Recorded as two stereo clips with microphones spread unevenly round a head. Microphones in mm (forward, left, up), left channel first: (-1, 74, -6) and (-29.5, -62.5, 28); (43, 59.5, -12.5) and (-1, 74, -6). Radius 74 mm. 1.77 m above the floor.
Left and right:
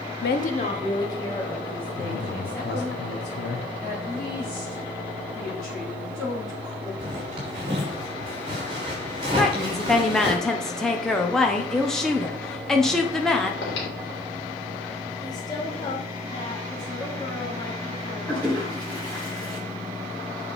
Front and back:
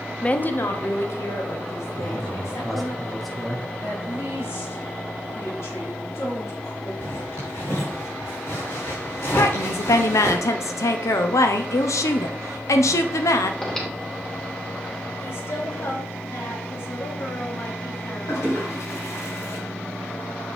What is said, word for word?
Men did not really care about these things, except when at least Beatrice, don't threatens if any man attempts to take her away, he'll shoot her, and shoot the man. I still hope that this little girl might be found.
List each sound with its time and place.
0.2 s a woman speaking: 55° left, 0.9 m; by 3.0 s 5° right, 4 m
2.0 s a man speaking: 70° left, 1.4 m
3.8 s a woman speaking: 10° right, 3.5 m
7.0 s a zipper: 60° right, 3 m
9.4 s a woman speaking: 10° right, 1.0 m
13.6 s breathing: 60° left, 3.5 m
15.2 s a woman speaking: 10° left, 3.5 m
18.3 s a toilet flushing: 5° right, 4 m